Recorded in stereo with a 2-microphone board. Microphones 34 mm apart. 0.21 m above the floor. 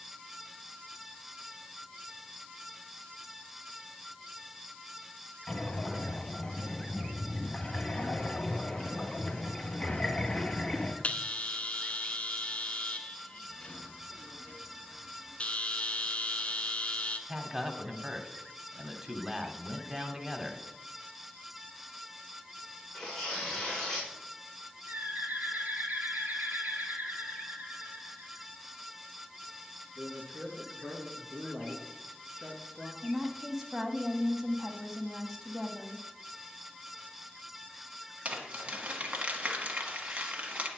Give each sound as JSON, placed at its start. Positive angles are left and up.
{"t": 5.5, "sound": "breathing", "side_deg": 15, "distance_m": 1.0}
{"t": 11.0, "sound": "a bell", "side_deg": 35, "distance_m": 0.6}
{"t": 17.3, "sound": "a man speaking", "side_deg": -20, "distance_m": 1.0}
{"t": 22.9, "sound": "tearing paper", "side_deg": 5, "distance_m": 4.5}
{"t": 24.9, "sound": "a bird", "side_deg": -65, "distance_m": 1.0}
{"t": 29.9, "sound": "a man speaking", "side_deg": -30, "distance_m": 3.0}
{"t": 33.0, "sound": "a woman speaking", "side_deg": -15, "distance_m": 1.2}
{"t": 38.2, "sound": "crumpling", "side_deg": -50, "distance_m": 1.3}